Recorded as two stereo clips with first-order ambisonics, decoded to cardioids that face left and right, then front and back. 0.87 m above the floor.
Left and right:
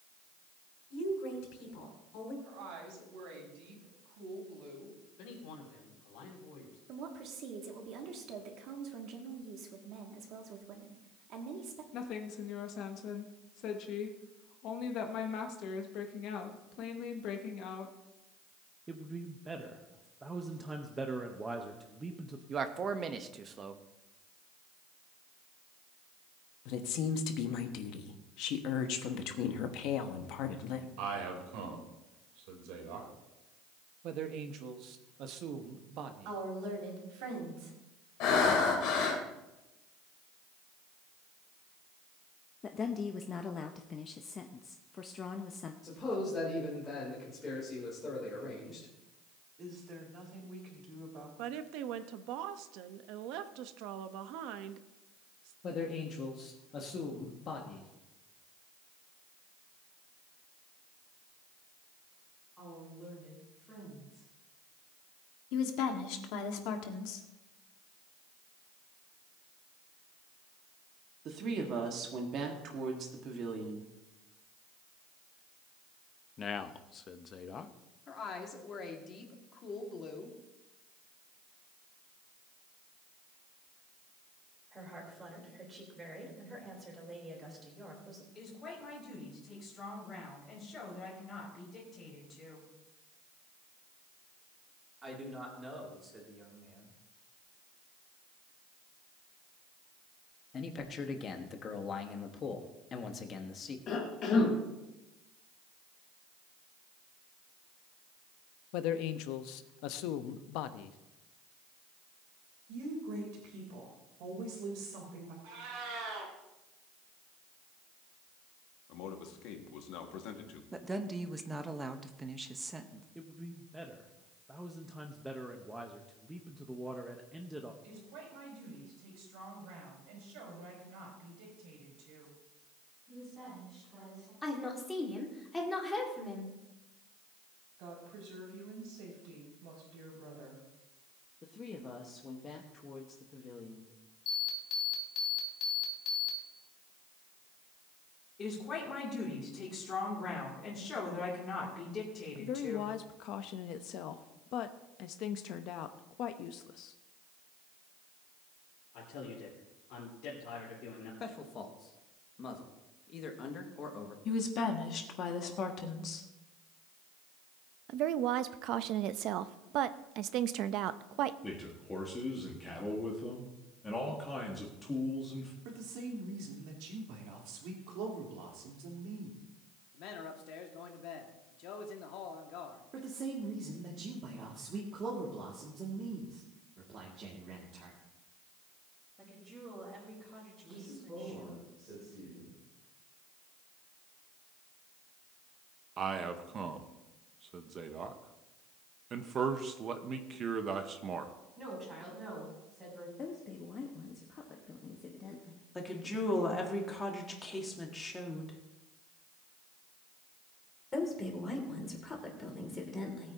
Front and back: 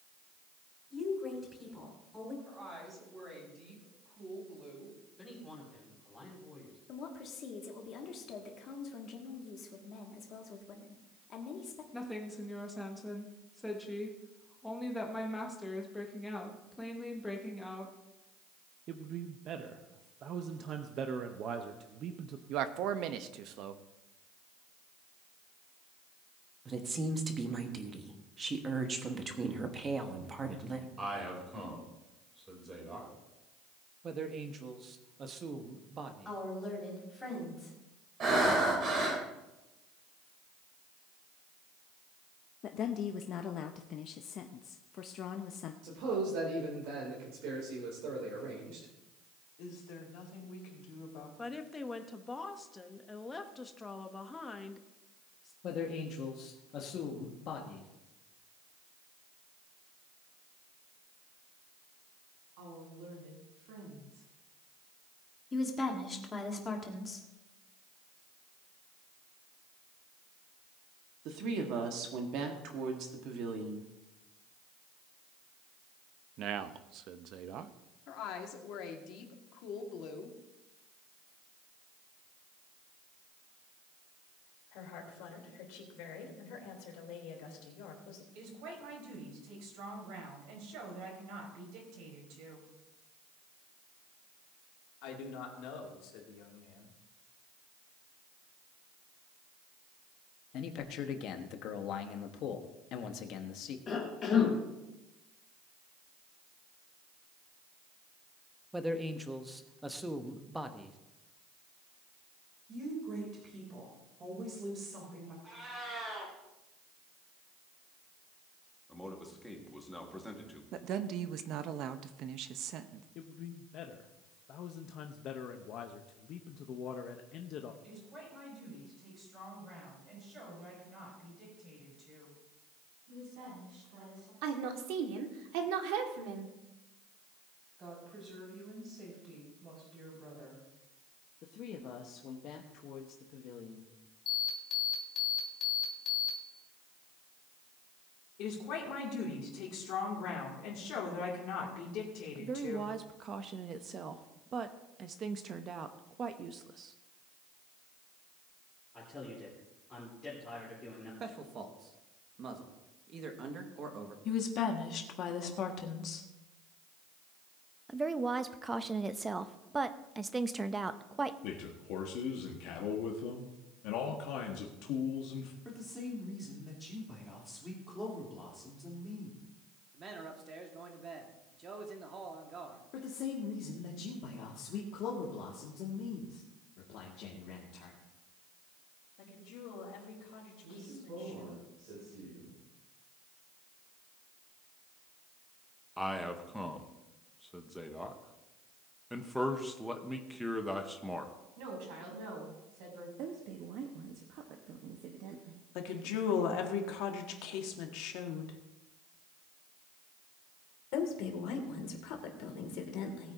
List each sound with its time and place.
0.9 s a woman speaking: 85° left, 5.5 m
2.5 s a woman speaking: 110° right, 5.5 m
5.2 s a man speaking: 85° left, 4.5 m
6.9 s a woman speaking: 50° right, 1.8 m
11.9 s a woman speaking: 80° left, 1.3 m
18.9 s a man speaking: 160° right, 0.7 m
22.5 s a man speaking: 150° right, 0.7 m
26.6 s a woman speaking: 110° left, 1.2 m
31.0 s a man speaking: 105° right, 3 m
34.0 s a man speaking: 120° right, 1.1 m
36.2 s a woman speaking: 85° right, 4 m
38.2 s breathing: 120° left, 3 m
42.6 s a woman speaking: 35° left, 0.6 m
45.8 s a man speaking: 165° left, 3 m
49.6 s a woman speaking: 30° right, 4 m
51.4 s a woman speaking: 75° right, 0.8 m
55.6 s a man speaking: 40° left, 1.4 m
62.6 s a woman speaking: straight behind, 7 m
65.5 s a woman speaking: 70° left, 1.5 m
71.2 s a woman speaking: 145° right, 1.4 m
76.4 s a man speaking: 145° left, 0.6 m
78.1 s a woman speaking: 30° left, 1.7 m
84.7 s a woman speaking: 15° right, 3 m
88.3 s a woman speaking: 160° left, 4.5 m
95.0 s a man speaking: 15° right, 2.5 m
100.5 s a man speaking: 35° left, 1.2 m
103.9 s a cough: 50° left, 1.3 m
108.7 s a man speaking: 95° left, 0.7 m
112.7 s a woman speaking: 115° right, 3 m
115.4 s a cat meowing: 110° right, 5 m
118.9 s a man speaking: 85° left, 1.5 m
120.7 s a woman speaking: 165° right, 0.7 m
123.2 s a man speaking: 5° right, 0.7 m
127.8 s a woman speaking: 105° right, 5.5 m
133.1 s a woman speaking: 160° right, 6 m
134.4 s a woman speaking: 170° left, 1.7 m
137.8 s a woman speaking: 115° right, 5.5 m
141.4 s a woman speaking: 30° left, 1.1 m
144.3 s an alarm: 50° left, 2 m
148.4 s a woman speaking: 30° left, 2.5 m
152.3 s a woman speaking: 120° left, 0.6 m
158.9 s a man speaking: 75° left, 3.5 m
161.2 s a man speaking: 130° left, 1.4 m
164.2 s a woman speaking: 45° left, 1.6 m
167.9 s a woman speaking: 105° right, 0.5 m
171.4 s a man speaking: 15° left, 1.3 m
175.7 s a man speaking: 85° right, 3 m
179.9 s a man speaking: 115° left, 1.7 m
182.9 s a man speaking: 30° right, 1.9 m
189.2 s a woman speaking: 10° right, 3.5 m
190.6 s a man speaking: 155° right, 6.5 m
196.0 s a man speaking: 85° right, 0.8 m
201.6 s a woman speaking: 165° right, 6 m
203.2 s a woman speaking: 150° left, 1.1 m
205.8 s a woman speaking: 15° left, 1.5 m
210.9 s a woman speaking: 15° left, 2 m